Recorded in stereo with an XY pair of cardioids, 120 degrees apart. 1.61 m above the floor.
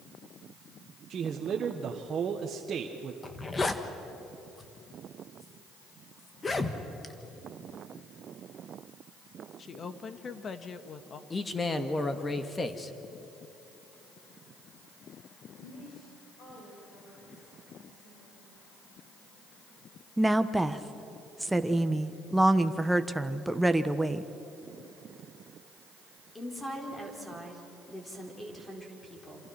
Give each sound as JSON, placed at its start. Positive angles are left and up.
{"t": 1.1, "sound": "a man speaking", "azimuth_deg": -40, "distance_m": 1.5}
{"t": 3.2, "sound": "a zipper", "azimuth_deg": 25, "distance_m": 1.6}
{"t": 9.6, "sound": "a woman speaking", "azimuth_deg": 40, "distance_m": 1.6}
{"t": 11.3, "sound": "a man speaking", "azimuth_deg": 25, "distance_m": 2.0}
{"t": 15.6, "sound": "a woman speaking", "azimuth_deg": 60, "distance_m": 6.5}
{"t": 20.2, "sound": "a woman speaking", "azimuth_deg": -10, "distance_m": 1.2}
{"t": 26.4, "sound": "a woman speaking", "azimuth_deg": 10, "distance_m": 4.5}